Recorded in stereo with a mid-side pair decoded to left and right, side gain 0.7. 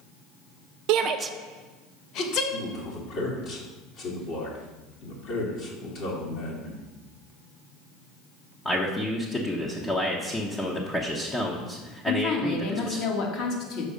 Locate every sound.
0.9 s a shout: 60° right, 0.8 m; by 2.4 s 60° left, 1.7 m
2.5 s a man speaking: 55° left, 2.5 m
8.7 s a man speaking: 15° left, 1.1 m
12.1 s a woman speaking: 50° left, 2 m